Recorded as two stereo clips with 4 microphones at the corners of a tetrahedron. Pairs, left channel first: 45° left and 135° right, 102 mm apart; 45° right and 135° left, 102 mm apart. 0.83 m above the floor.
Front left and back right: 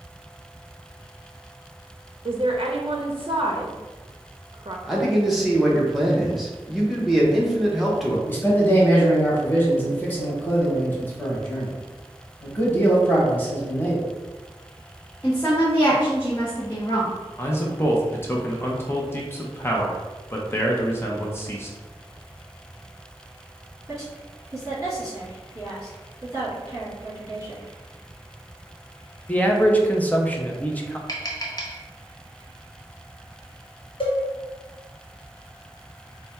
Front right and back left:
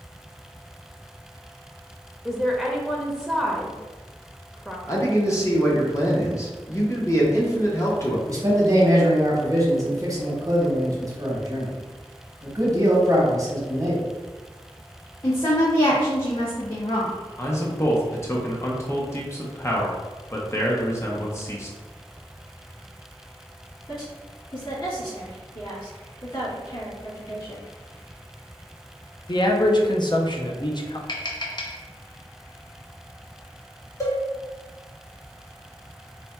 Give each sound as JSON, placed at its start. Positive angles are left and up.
{"t": 2.2, "sound": "a woman speaking", "azimuth_deg": -130, "distance_m": 0.5}
{"t": 4.9, "sound": "a man speaking", "azimuth_deg": -45, "distance_m": 0.9}
{"t": 8.3, "sound": "a man speaking", "azimuth_deg": 105, "distance_m": 1.2}
{"t": 15.2, "sound": "a woman speaking", "azimuth_deg": -15, "distance_m": 0.8}
{"t": 17.4, "sound": "a man speaking", "azimuth_deg": -5, "distance_m": 0.7}
{"t": 23.9, "sound": "a woman speaking", "azimuth_deg": -80, "distance_m": 1.9}
{"t": 29.3, "sound": "a man speaking", "azimuth_deg": -25, "distance_m": 0.6}
{"t": 31.1, "sound": "tapping", "azimuth_deg": -5, "distance_m": 0.6}
{"t": 34.0, "sound": "a cowbell", "azimuth_deg": 15, "distance_m": 0.8}